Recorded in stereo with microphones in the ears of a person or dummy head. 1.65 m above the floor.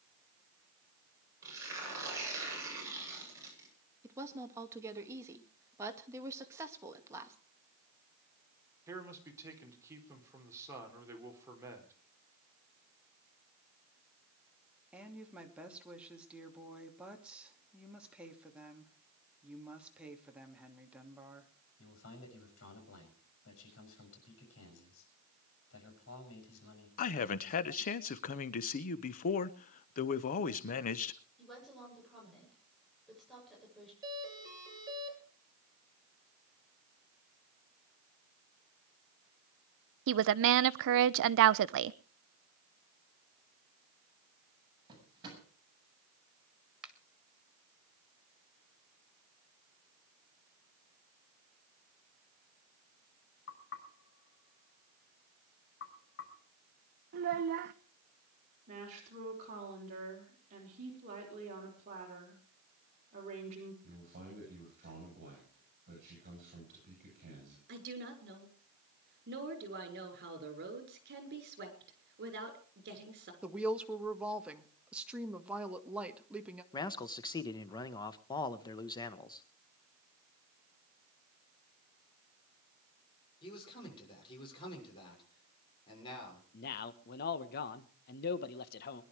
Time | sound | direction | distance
1.4 | tearing paper | 15° right (ahead or behind) | 8 m
4.0 | a woman speaking | 15° right (ahead or behind) | 2.0 m
8.9 | a man speaking | 15° right (ahead or behind) | 4 m
14.9 | a woman speaking | 5° right (ahead or behind) | 2.5 m
21.8 | a man speaking | 75° left (ahead or behind) | 6.5 m
27.0 | a man speaking | 45° left (ahead or behind) | 1.0 m
31.4 | a woman speaking | 5° left (ahead or behind) | 8 m
34.0 | a doorbell | 20° right (ahead or behind) | 5.5 m
40.1 | a woman speaking | 70° right (ahead or behind) | 0.5 m
44.9 | a drawer | 25° right (ahead or behind) | 7.5 m
46.8 | a finger snap | 5° right (ahead or behind) | 1.7 m
53.5 | knocking | 75° left (ahead or behind) | 5 m
57.1 | a child speaking | 55° right (ahead or behind) | 0.9 m
58.7 | a woman speaking | 40° right (ahead or behind) | 4.5 m
63.8 | a man speaking | 45° right (ahead or behind) | 9.5 m
67.7 | a woman speaking | 55° right (ahead or behind) | 5.5 m
73.4 | a woman speaking | 5° right (ahead or behind) | 1.6 m
76.7 | a man speaking | 25° left (ahead or behind) | 1.1 m
83.4 | a man speaking | 30° left (ahead or behind) | 6 m
86.5 | a man speaking | 55° left (ahead or behind) | 1.5 m